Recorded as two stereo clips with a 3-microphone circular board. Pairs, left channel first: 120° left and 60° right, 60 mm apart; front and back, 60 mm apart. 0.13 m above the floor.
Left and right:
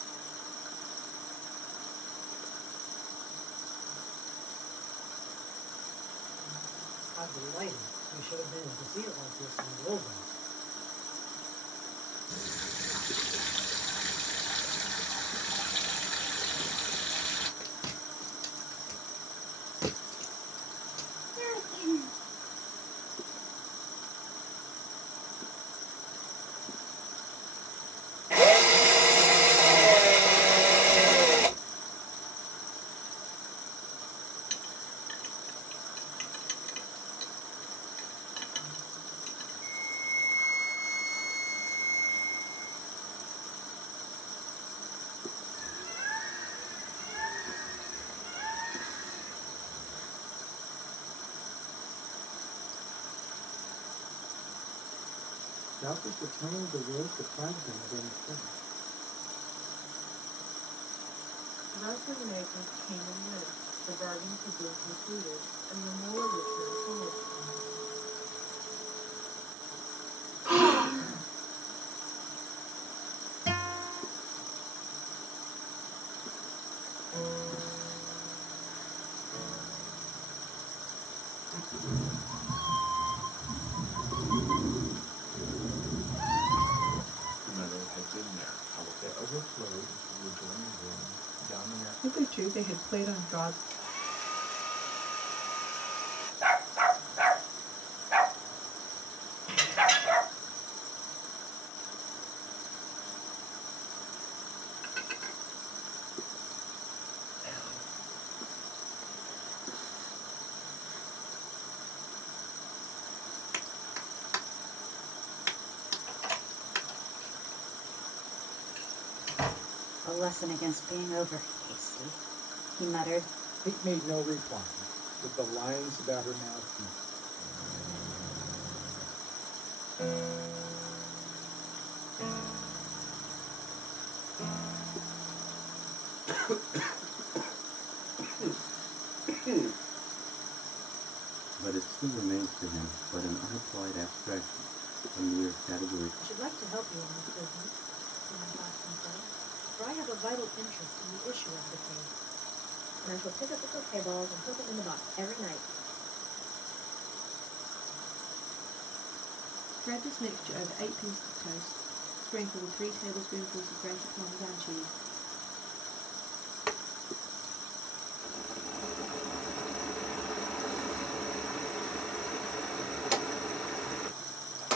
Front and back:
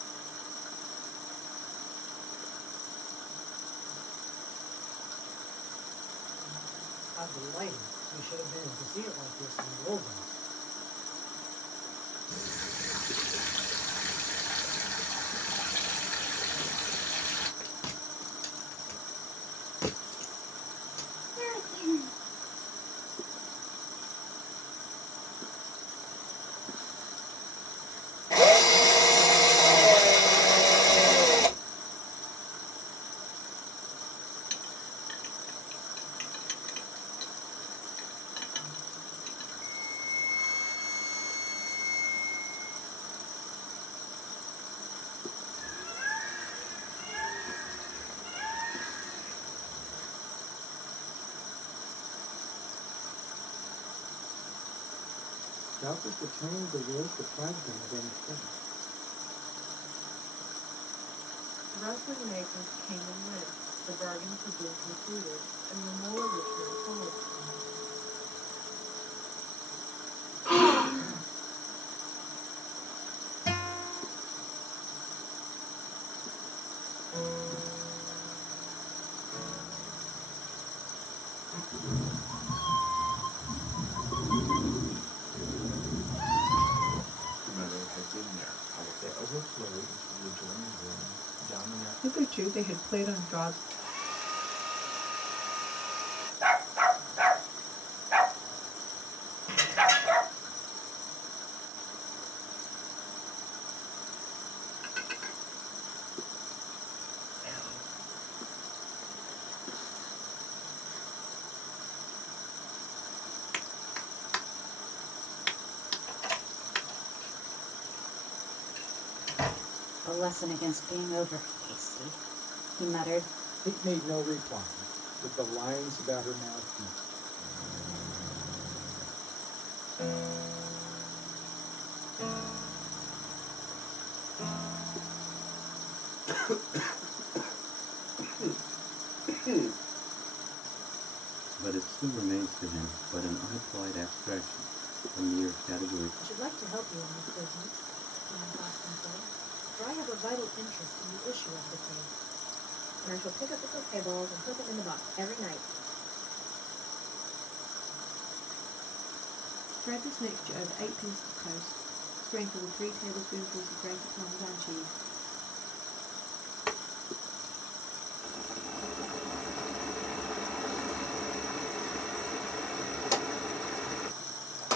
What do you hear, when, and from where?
7.2 s a man speaking: 15° right, 2.5 m
9.6 s footsteps: 15° right, 0.8 m
12.3 s a running tap: 40° left, 1.2 m
17.6 s chewing: 35° right, 1.3 m
21.4 s a child speaking: 5° right, 1.6 m
28.3 s a drill: straight ahead, 1.0 m
34.5 s a clink: 50° left, 1.2 m
39.6 s a flute: 85° right, 0.7 m
45.5 s a bird: 65° right, 1.0 m
55.8 s a man speaking: 30° right, 1.8 m
61.7 s a woman speaking: 80° right, 1.8 m
66.2 s a clink: 105° left, 0.7 m
70.5 s a gasp: 35° right, 1.4 m
73.5 s a guitar: 15° right, 2.5 m
77.1 s a piano: 65° right, 1.7 m
81.7 s a cat meowing: 10° right, 0.7 m
87.4 s a man speaking: 10° right, 1.6 m
89.0 s a man speaking: 70° right, 1.5 m
92.0 s a woman speaking: 110° right, 1.3 m
93.7 s a hair dryer: 125° left, 0.8 m
96.4 s a dog barking: 115° right, 0.9 m
99.5 s a squeak: 130° right, 0.6 m
104.8 s dishes clattering: 105° right, 0.8 m
107.4 s whispering: 170° right, 1.1 m
113.5 s a clap: 65° right, 1.2 m
116.1 s a door slam: 15° right, 2 m
120.0 s a woman speaking: 5° right, 2.5 m
123.6 s a man speaking: 15° right, 2 m
127.4 s a microwave: 5° right, 1.7 m
130.0 s a piano: 60° left, 0.7 m
136.3 s a cough: straight ahead, 1.9 m
141.6 s a man speaking: 100° right, 1.4 m
146.2 s a woman speaking: straight ahead, 1.9 m
153.0 s a woman speaking: 15° right, 2 m
159.8 s a woman speaking: 25° left, 2 m
166.7 s boiling: 50° left, 0.7 m
173.1 s a drawer: 15° left, 1.7 m